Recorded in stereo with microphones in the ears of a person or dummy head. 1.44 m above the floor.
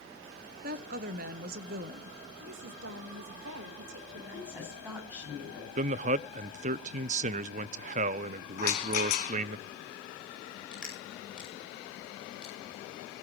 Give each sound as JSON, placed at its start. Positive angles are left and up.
{"t": 0.6, "sound": "a woman speaking", "side_deg": -50, "distance_m": 1.2}
{"t": 2.4, "sound": "a woman speaking", "side_deg": -70, "distance_m": 2.0}
{"t": 4.2, "sound": "a woman speaking", "side_deg": -10, "distance_m": 9.5}
{"t": 5.8, "sound": "a man speaking", "side_deg": -45, "distance_m": 0.7}
{"t": 8.6, "sound": "a rattle", "side_deg": 40, "distance_m": 3.5}
{"t": 10.7, "sound": "crushing", "side_deg": -5, "distance_m": 8.5}